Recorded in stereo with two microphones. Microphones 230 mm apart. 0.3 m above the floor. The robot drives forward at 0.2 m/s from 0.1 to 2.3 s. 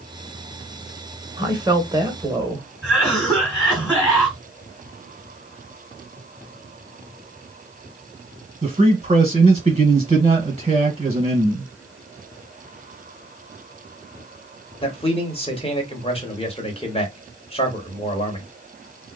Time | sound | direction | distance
1.4 | a woman speaking | 20° right (ahead or behind) | 1.0 m
2.8 | a cough | 10° right (ahead or behind) | 2.0 m
8.6 | a man speaking | 30° right (ahead or behind) | 0.9 m
14.8 | a man speaking | 25° left (ahead or behind) | 1.2 m